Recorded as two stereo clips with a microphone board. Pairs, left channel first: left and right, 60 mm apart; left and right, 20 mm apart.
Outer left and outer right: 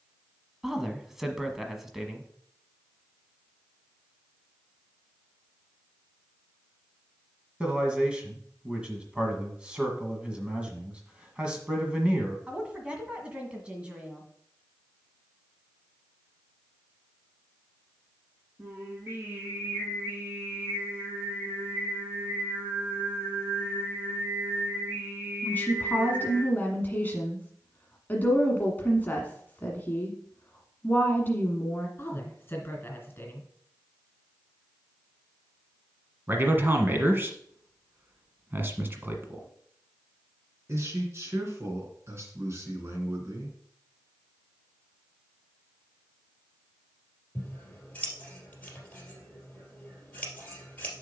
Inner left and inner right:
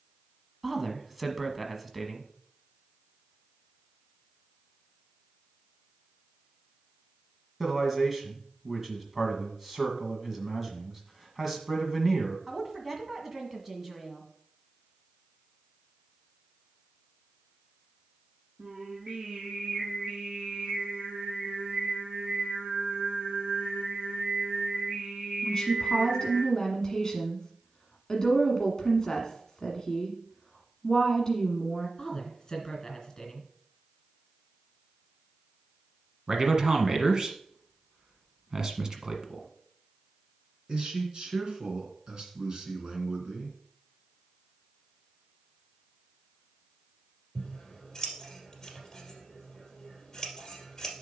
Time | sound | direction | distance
0.6 | a woman speaking | 5° right (ahead or behind) | 1.0 m
7.6 | a man speaking | 15° right (ahead or behind) | 1.6 m
12.5 | a woman speaking | 15° right (ahead or behind) | 1.7 m
18.6 | singing | 35° right (ahead or behind) | 3.5 m
25.4 | a woman speaking | 30° left (ahead or behind) | 1.4 m
32.0 | a woman speaking | 30° left (ahead or behind) | 2.5 m
36.3 | a man speaking | 30° right (ahead or behind) | 1.2 m
40.7 | a man speaking | 40° right (ahead or behind) | 2 m
47.4 | scissors | 20° left (ahead or behind) | 2.5 m